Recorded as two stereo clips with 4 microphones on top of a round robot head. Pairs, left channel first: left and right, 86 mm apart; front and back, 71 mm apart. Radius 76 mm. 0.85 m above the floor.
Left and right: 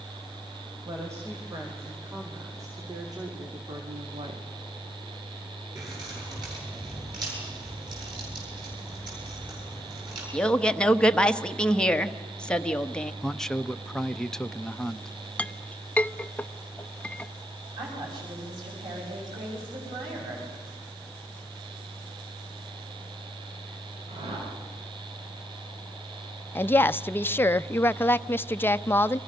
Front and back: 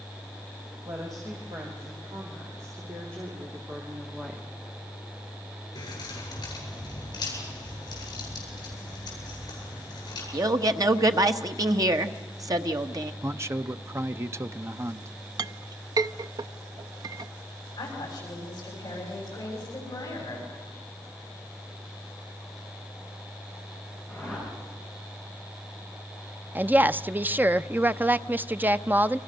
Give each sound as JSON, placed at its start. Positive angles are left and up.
{"t": 0.8, "sound": "a woman speaking", "azimuth_deg": -145, "distance_m": 5.5}
{"t": 5.8, "sound": "keys jangling", "azimuth_deg": -45, "distance_m": 8.5}
{"t": 10.3, "sound": "a man speaking", "azimuth_deg": 170, "distance_m": 1.3}
{"t": 13.2, "sound": "a man speaking", "azimuth_deg": 170, "distance_m": 0.9}
{"t": 15.4, "sound": "a clink", "azimuth_deg": 165, "distance_m": 0.6}
{"t": 17.8, "sound": "a woman speaking", "azimuth_deg": -50, "distance_m": 6.5}
{"t": 24.1, "sound": "a whoosh", "azimuth_deg": -100, "distance_m": 7.5}
{"t": 26.6, "sound": "a woman speaking", "azimuth_deg": 135, "distance_m": 0.6}